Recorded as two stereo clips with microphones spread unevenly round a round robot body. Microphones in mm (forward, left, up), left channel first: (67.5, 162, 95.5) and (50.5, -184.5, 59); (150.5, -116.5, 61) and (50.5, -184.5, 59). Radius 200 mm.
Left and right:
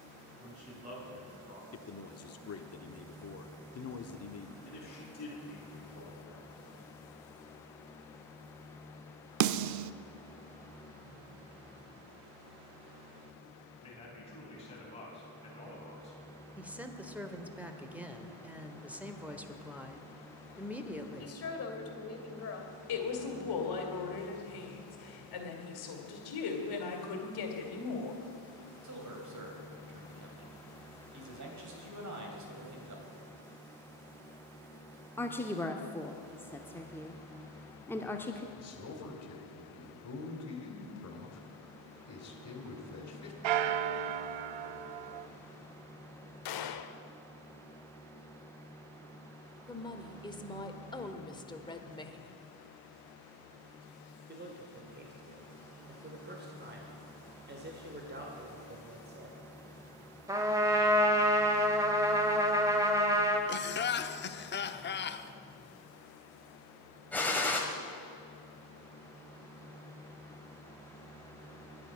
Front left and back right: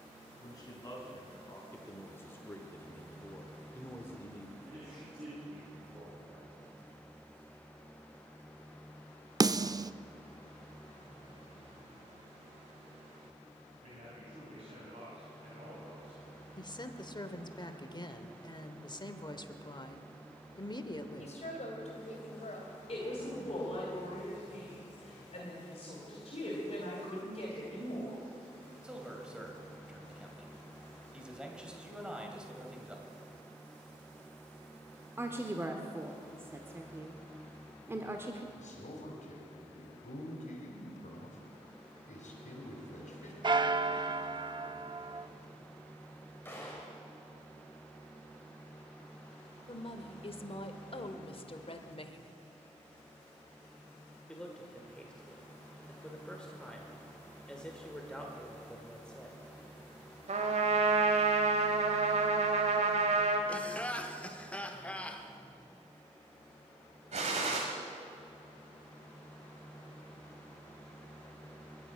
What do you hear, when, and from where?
0.4 s a man speaking: 25° right, 3.5 m
1.7 s a man speaking: 95° left, 1.0 m
4.6 s a man speaking: 155° left, 5 m
9.4 s a snare drum: 85° right, 0.5 m
13.8 s a man speaking: 165° left, 3.5 m
16.6 s a woman speaking: 10° right, 1.4 m
21.2 s a woman speaking: 40° left, 2.5 m
22.9 s a woman speaking: 80° left, 2 m
28.8 s a man speaking: 65° right, 2.5 m
35.2 s a woman speaking: 175° left, 0.8 m
38.6 s a man speaking: 40° left, 2.5 m
43.4 s a bell: 85° right, 0.6 m
46.5 s a gunshot: 110° left, 0.8 m
49.7 s a woman speaking: 10° left, 1.4 m
54.3 s a man speaking: 50° right, 1.9 m
60.3 s a trumpet: 170° right, 1.0 m
63.5 s laughter: 100° left, 0.8 m
67.1 s a gunshot: 175° left, 1.1 m